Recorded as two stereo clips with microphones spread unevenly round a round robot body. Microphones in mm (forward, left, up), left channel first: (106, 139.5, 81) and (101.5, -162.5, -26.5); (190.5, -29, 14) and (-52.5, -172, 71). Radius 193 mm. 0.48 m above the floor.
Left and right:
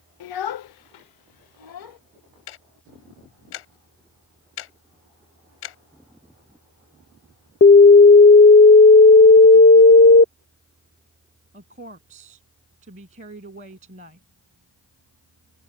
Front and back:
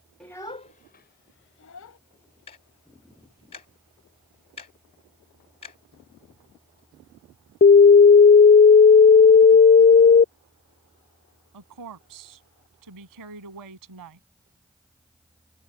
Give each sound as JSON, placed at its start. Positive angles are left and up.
{"t": 0.2, "sound": "a child speaking", "azimuth_deg": 110}
{"t": 2.5, "sound": "ticking", "azimuth_deg": 100}
{"t": 7.6, "sound": "an alarm", "azimuth_deg": 25}
{"t": 11.5, "sound": "a woman speaking", "azimuth_deg": -155}